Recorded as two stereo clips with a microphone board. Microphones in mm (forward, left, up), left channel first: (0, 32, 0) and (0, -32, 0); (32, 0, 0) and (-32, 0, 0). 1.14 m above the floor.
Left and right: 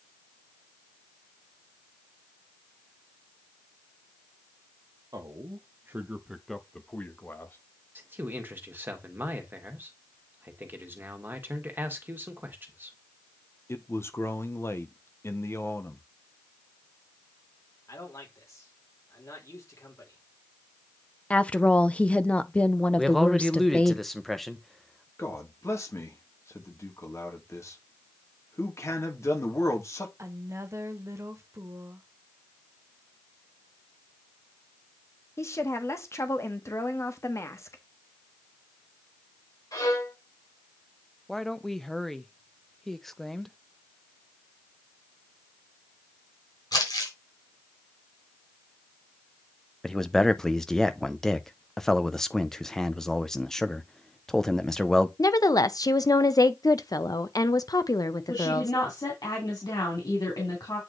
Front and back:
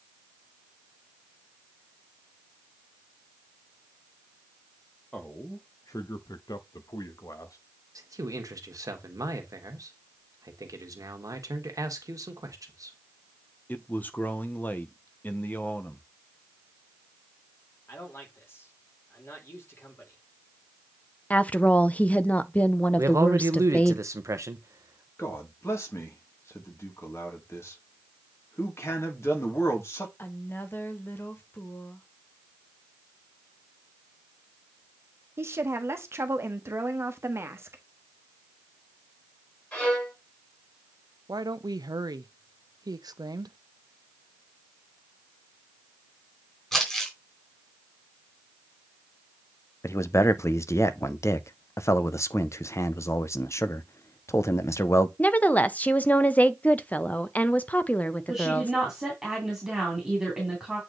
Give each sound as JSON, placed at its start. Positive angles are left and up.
{"t": 5.1, "sound": "a man speaking", "azimuth_deg": -70, "distance_m": 1.0}
{"t": 8.0, "sound": "a man speaking", "azimuth_deg": -150, "distance_m": 1.4}
{"t": 13.7, "sound": "a man speaking", "azimuth_deg": 55, "distance_m": 0.8}
{"t": 17.9, "sound": "a man speaking", "azimuth_deg": 55, "distance_m": 3.0}
{"t": 21.3, "sound": "a woman speaking", "azimuth_deg": 40, "distance_m": 0.5}
{"t": 23.0, "sound": "a man speaking", "azimuth_deg": 175, "distance_m": 0.9}
{"t": 25.2, "sound": "a man speaking", "azimuth_deg": 50, "distance_m": 2.0}
{"t": 30.2, "sound": "a woman speaking", "azimuth_deg": -50, "distance_m": 1.2}
{"t": 35.4, "sound": "a woman speaking", "azimuth_deg": 135, "distance_m": 1.1}
{"t": 39.7, "sound": "a violin", "azimuth_deg": 65, "distance_m": 5.5}
{"t": 41.3, "sound": "a woman speaking", "azimuth_deg": 175, "distance_m": 0.7}
{"t": 46.7, "sound": "crumpling", "azimuth_deg": 85, "distance_m": 3.5}
{"t": 49.8, "sound": "a man speaking", "azimuth_deg": 10, "distance_m": 0.6}
{"t": 55.2, "sound": "a woman speaking", "azimuth_deg": 70, "distance_m": 0.7}
{"t": 58.3, "sound": "a woman speaking", "azimuth_deg": 95, "distance_m": 2.5}